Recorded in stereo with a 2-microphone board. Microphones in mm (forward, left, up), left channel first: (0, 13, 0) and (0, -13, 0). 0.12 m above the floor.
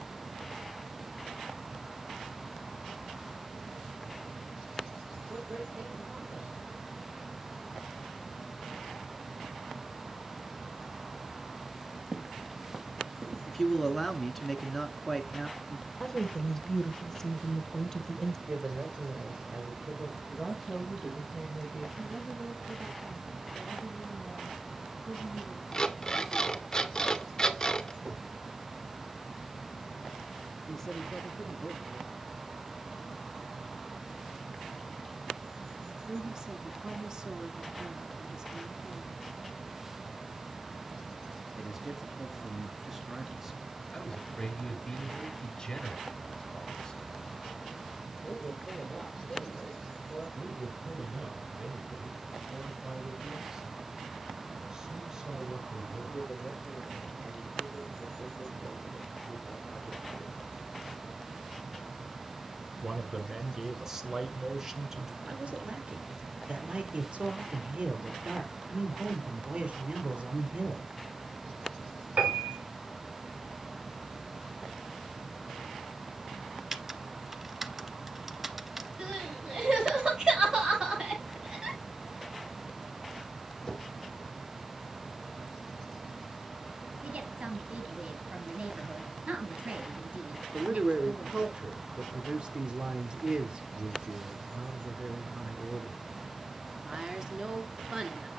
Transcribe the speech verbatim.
If you will allow me to make a not quite now. Everything is beautiful seen from the point of the interview. The resume, I will put it. God told you to be home with you. Never will put it back. He said he thought he couldn't work. He said the promised soul of the God is being healed. It is difficult for me to describe this. I was afraid you would be very degenerate, Paul said. It will pay a lot anyway. Well, we would pay enough, anyway, to qualify the yes. I soon saw what we were. With the rest of the time, I included the business resident without having to. One of the men gave a slight motion to... I wasn't laughing. That night it's so hot and pale, but dark, coming home from boyish rambles on the hill. Literary culture that produced these lines is, we feel, not of a very high order. There's no fun in them.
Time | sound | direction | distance
5.3 | a woman speaking | 65° right (ahead or behind) | 4 m
12.1 | footsteps | 20° right (ahead or behind) | 2.5 m
13.5 | a man speaking | 5° left (ahead or behind) | 1.2 m
16.0 | a woman speaking | 20° left (ahead or behind) | 1.2 m
18.5 | a man speaking | 55° right (ahead or behind) | 2.5 m
20.3 | a woman speaking | centre (ahead or behind) | 4.5 m
22.0 | a woman speaking | 5° left (ahead or behind) | 2.5 m
25.7 | an alarm clock | 30° left (ahead or behind) | 1.0 m
28.0 | a whoosh | 35° right (ahead or behind) | 7.5 m
30.7 | a man speaking | 15° left (ahead or behind) | 1.7 m
35.9 | a woman speaking | 25° right (ahead or behind) | 1.3 m
41.6 | a man speaking | 10° right (ahead or behind) | 1.7 m
43.9 | a man speaking | 35° left (ahead or behind) | 1.8 m
48.2 | a man speaking | 20° left (ahead or behind) | 4 m
50.4 | a man speaking | 20° right (ahead or behind) | 1.6 m
56.1 | a man speaking | 25° left (ahead or behind) | 3 m
62.8 | a man speaking | 15° right (ahead or behind) | 1.3 m
65.2 | a man speaking | 50° right (ahead or behind) | 3 m
72.2 | a piano | 65° right (ahead or behind) | 3.5 m
76.7 | typing on a keyboard | 5° right (ahead or behind) | 0.8 m
79.0 | crying | 30° right (ahead or behind) | 7 m
83.6 | a whoosh | 20° left (ahead or behind) | 3.5 m
87.0 | a woman speaking | 55° right (ahead or behind) | 2 m
90.5 | a man speaking | 35° right (ahead or behind) | 1.3 m
96.8 | a woman speaking | 25° right (ahead or behind) | 1.3 m